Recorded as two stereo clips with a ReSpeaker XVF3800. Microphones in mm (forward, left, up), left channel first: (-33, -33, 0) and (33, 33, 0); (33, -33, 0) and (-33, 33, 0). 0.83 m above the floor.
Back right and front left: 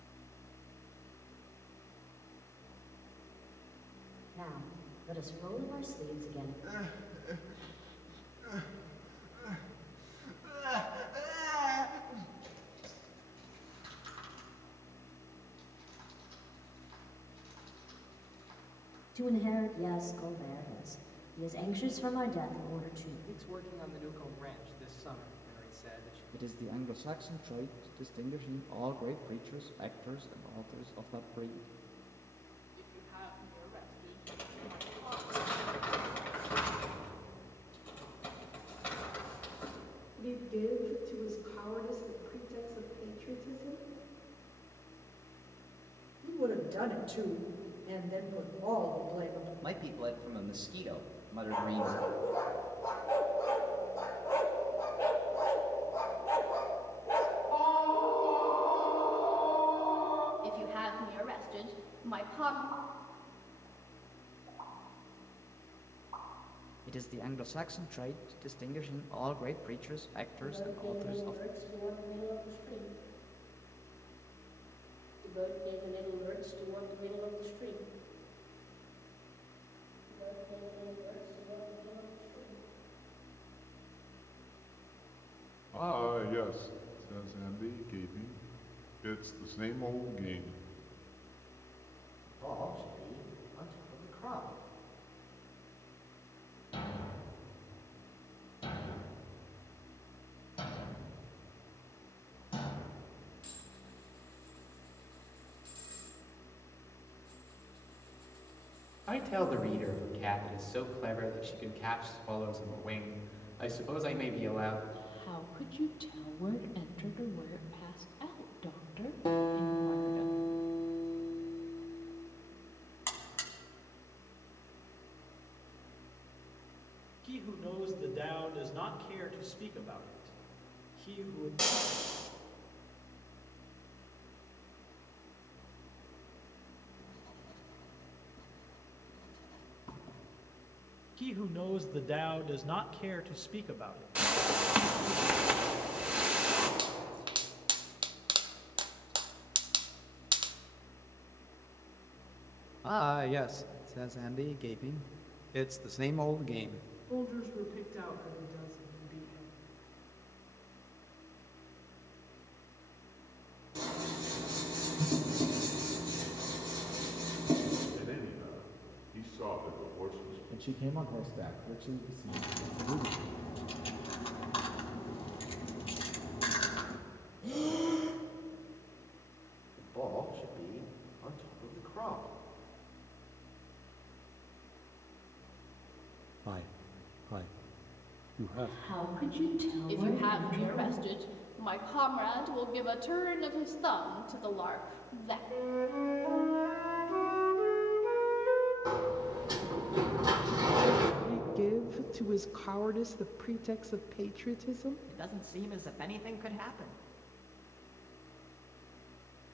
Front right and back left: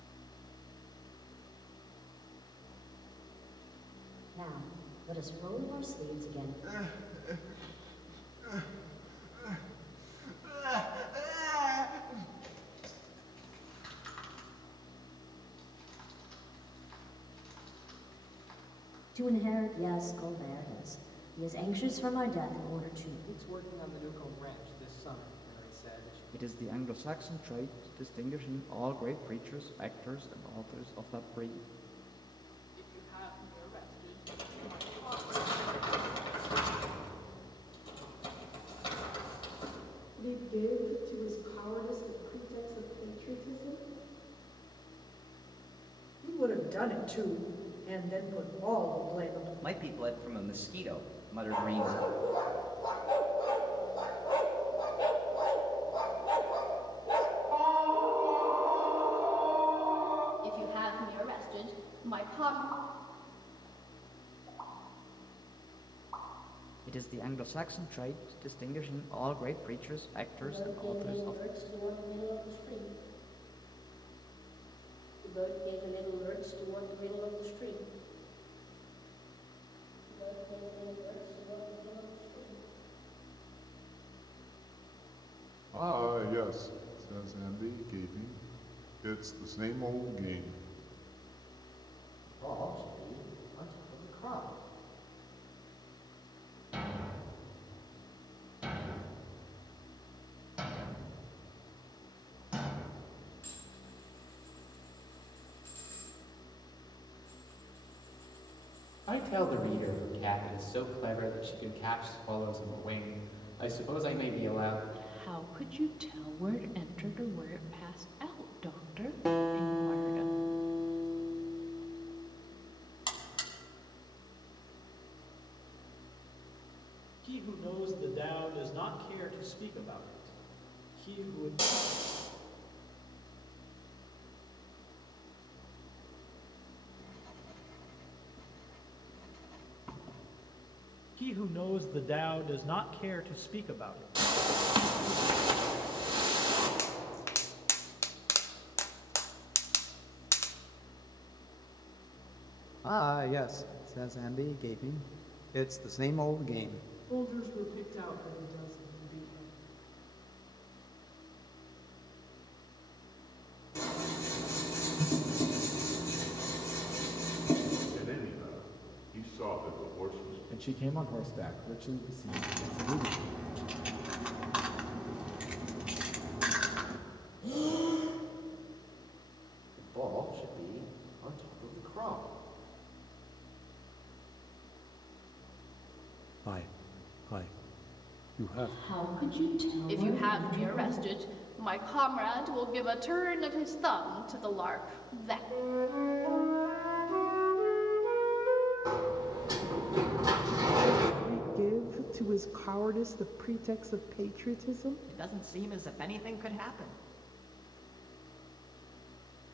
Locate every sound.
4.3 s a woman speaking: 115° left, 2.5 m
6.6 s crying: 85° left, 1.1 m
12.4 s tearing paper: 35° left, 3.5 m
19.1 s a woman speaking: 90° right, 2 m
23.3 s a man speaking: 40° right, 1.9 m
26.3 s a man speaking: 60° left, 0.6 m
32.8 s a woman speaking: 5° right, 1.7 m
34.3 s crumpling: 65° right, 3.5 m
40.2 s a woman speaking: 55° right, 3.5 m
46.2 s a woman speaking: 30° left, 2.5 m
49.6 s a man speaking: 70° left, 1.2 m
51.5 s a dog barking: 75° right, 3.5 m
57.5 s a scream: 170° right, 2.5 m
60.4 s a woman speaking: 120° left, 1.6 m
62.7 s a pop: 40° left, 5 m
66.9 s a man speaking: 75° right, 0.6 m
70.4 s a woman speaking: 70° right, 4.5 m
75.2 s a woman speaking: 5° left, 3 m
80.1 s a woman speaking: 10° left, 4 m
85.7 s a man speaking: 160° left, 0.9 m
92.2 s a man speaking: 40° right, 5 m
96.7 s a thud: 150° right, 1.9 m
103.4 s dishes clattering: 20° left, 6.5 m
109.1 s a man speaking: 55° right, 2.5 m
114.9 s a woman speaking: 145° right, 1.4 m
119.2 s a guitar: 135° right, 1.3 m
123.1 s a buzzer: 70° right, 1.6 m
127.2 s a man speaking: 40° right, 2 m
131.6 s frying: 55° right, 2.5 m
136.5 s writing: 130° right, 3 m
141.2 s a man speaking: 20° right, 0.6 m
144.2 s a whoosh: 115° left, 3 m
146.8 s a pop: 15° left, 0.5 m
152.8 s a man speaking: 45° right, 0.5 m
157.1 s a woman speaking: 30° right, 3.5 m
163.8 s scissors: 10° left, 3.5 m
167.9 s a man speaking: 25° left, 3.5 m
170.5 s a man speaking: 35° left, 0.8 m
172.3 s cutlery clinking: 150° right, 1.1 m
177.4 s breathing: 50° right, 4 m
179.8 s a man speaking: 155° left, 1.7 m
186.4 s a man speaking: 10° left, 0.5 m
188.6 s a woman speaking: 25° right, 6 m
189.9 s a woman speaking: 135° right, 1.5 m
195.5 s a flute: 105° left, 3 m
198.8 s a sliding door: 90° left, 1.1 m
201.2 s a woman speaking: 140° left, 0.5 m
205.1 s a man speaking: 85° left, 0.8 m